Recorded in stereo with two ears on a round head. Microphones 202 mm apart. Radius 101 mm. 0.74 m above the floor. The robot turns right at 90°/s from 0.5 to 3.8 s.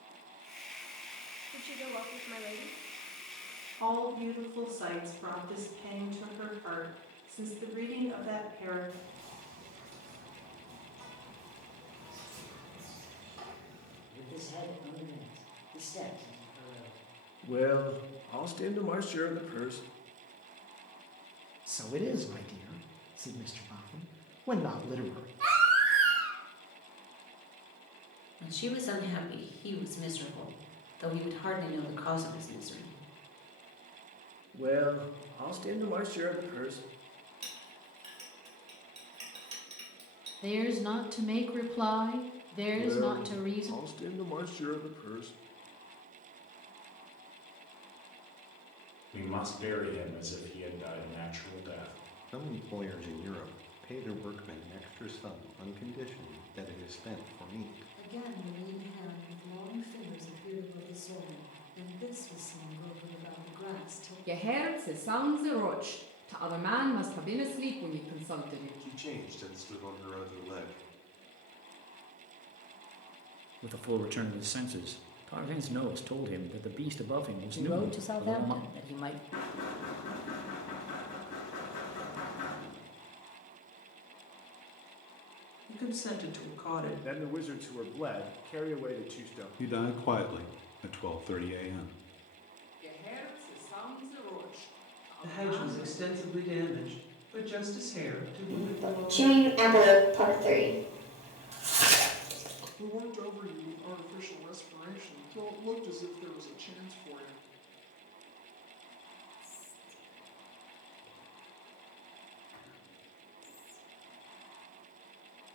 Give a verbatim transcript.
Did she go up with my lady? All beautiful sights brought this pang to her heart since the reading of that paragraph. With his head on the net, he stepped into her road. Well, I'll stand to my share of the purse. So it is, my dear, said Mister Boffin, when not literary. When she was unhappy, he was miserable, though he would hardly know the cause of his misery. Well, I'll stand to my share of the purse. Theirs not to make reply, theirs well, not to reason. I'll stand to my share of the purse. We must bury him as if he had died a natural death. Some employers in Europe pay their workmen an extra sum on condition that it is spent for meat. Again, the lean hand with long fingers appeared above the soil, and this was seen roving about the grass till... Your hair says sounds the roach. The other man must have been asleep when you consulted him. She changed and stood on her other leg. With a full return of his senses, Tarzan's nose told him that the beast above him was new. He rode to Southampton that he might... He consented to a cottage. Then the wizards who were bled carried away to Two Stone. He died quietly at twelve thirty a.m. The hedge was extensively damaged, but Justice Hare, to whom it belonged... Chewing Envelope, Part three. We went over you with artificial respiration until it looked as if there was a chance for you.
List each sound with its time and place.
1.5 s a woman speaking: 80° right, 1.0 m; by 2.8 s 35° left, 1.0 m
3.8 s a woman speaking: 70° right (ahead or behind), 1.5 m
8.9 s whispering: 80° right, 2.5 m
14.1 s a man speaking: 20° left (ahead or behind), 1.3 m
17.4 s a man speaking: 40° left (ahead or behind), 0.7 m
21.7 s a man speaking: 5° right (ahead or behind), 0.7 m
25.4 s a baby crying: 65° right (ahead or behind), 1.2 m
28.4 s a woman speaking: 60° left (ahead or behind), 1.7 m
34.5 s a man speaking: 40° right (ahead or behind), 0.8 m
37.4 s a clink: 30° right (ahead or behind), 2 m
40.4 s a woman speaking: 5° right (ahead or behind), 1.0 m
42.7 s a man speaking: 20° left (ahead or behind), 0.5 m
49.1 s a man speaking: 30° left (ahead or behind), 2.5 m
52.3 s a man speaking: 5° left (ahead or behind), 0.7 m
58.0 s a woman speaking: 65° left (ahead or behind), 1.8 m
64.3 s a woman speaking: 40° right (ahead or behind), 0.6 m
68.8 s a man speaking: 15° left (ahead or behind), 1.6 m
73.6 s a man speaking: 50° right (ahead or behind), 0.6 m
77.5 s a man speaking: 20° left (ahead or behind), 0.5 m
79.3 s knocking: 75° left (ahead or behind), 3.5 m
85.7 s a woman speaking: 45° left (ahead or behind), 1.4 m
87.0 s a man speaking: 5° left (ahead or behind), 0.6 m
89.6 s a man speaking: 35° left (ahead or behind), 0.5 m
92.8 s a woman speaking: 35° left (ahead or behind), 2 m
95.2 s a woman speaking: 5° right (ahead or behind), 3.5 m
98.5 s chewing: 30° right (ahead or behind), 0.8 m
102.8 s a woman speaking: 40° right (ahead or behind), 1.1 m
109.4 s whispering: 45° left (ahead or behind), 1.8 m